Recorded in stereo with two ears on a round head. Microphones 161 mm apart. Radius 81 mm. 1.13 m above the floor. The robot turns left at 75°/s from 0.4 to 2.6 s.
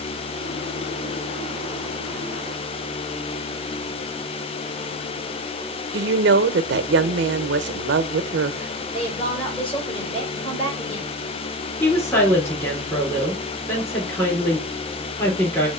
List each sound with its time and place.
5.9 s a woman speaking: 65° right (ahead or behind), 0.7 m
8.9 s a woman speaking: 30° left (ahead or behind), 3.5 m
11.8 s a woman speaking: 15° left (ahead or behind), 3.5 m